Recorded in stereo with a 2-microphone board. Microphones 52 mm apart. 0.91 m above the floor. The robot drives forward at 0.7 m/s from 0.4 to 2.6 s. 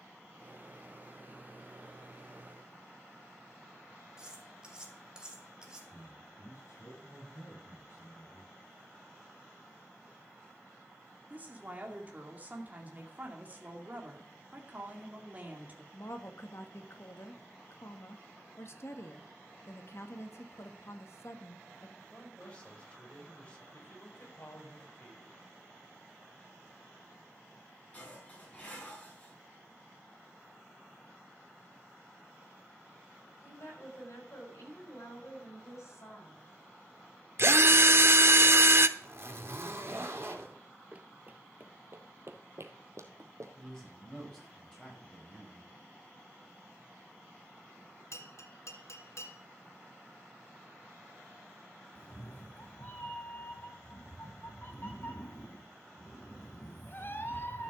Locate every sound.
4.2 s cutlery clinking: 15° right (ahead or behind), 3 m
5.9 s a man speaking: 65° left (ahead or behind), 7.5 m
11.3 s a woman speaking: 30° right (ahead or behind), 2.5 m
15.9 s a woman speaking: 55° left (ahead or behind), 1.5 m
22.0 s a man speaking: 25° left (ahead or behind), 5.5 m
23.7 s a man speaking: 50° left (ahead or behind), 5 m
27.9 s dishes clattering: 25° left (ahead or behind), 6 m
33.4 s a woman speaking: 60° left (ahead or behind), 7 m
37.4 s a drill: 50° right (ahead or behind), 0.8 m
39.0 s a zipper: 50° right (ahead or behind), 3 m
40.9 s running footsteps: 25° right (ahead or behind), 1.1 m; by 43.5 s 65° right (ahead or behind), 2 m
43.6 s a man speaking: 15° left (ahead or behind), 5.5 m
48.1 s a bell: 60° left (ahead or behind), 1.9 m
52.0 s a cat meowing: 45° left (ahead or behind), 2.0 m